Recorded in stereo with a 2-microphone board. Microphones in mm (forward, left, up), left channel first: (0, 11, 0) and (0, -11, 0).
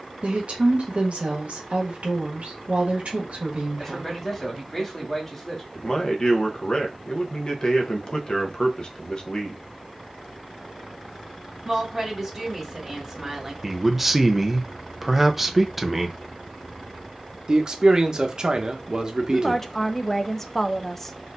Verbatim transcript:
They had turned themselves out of doors while their trunks were being packed. As for Benedetto, he gracefully wiped his lips. If my idea were correct, it would mean that they have been put there on purpose to mislead. Small credit is due me, said Anne, smiling. He would see me, perhaps speak to me. The experience of China was repeated. Two large army wagons followed us.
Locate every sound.
0.2 s a woman speaking: 60° right (ahead or behind), 1.5 m
3.8 s a man speaking: 10° left (ahead or behind), 2 m
5.7 s a man speaking: 40° left (ahead or behind), 0.9 m
11.7 s a woman speaking: 10° right (ahead or behind), 2 m
13.6 s a man speaking: 5° right (ahead or behind), 0.7 m
17.5 s a man speaking: 30° right (ahead or behind), 0.9 m
19.3 s a woman speaking: 15° left (ahead or behind), 0.5 m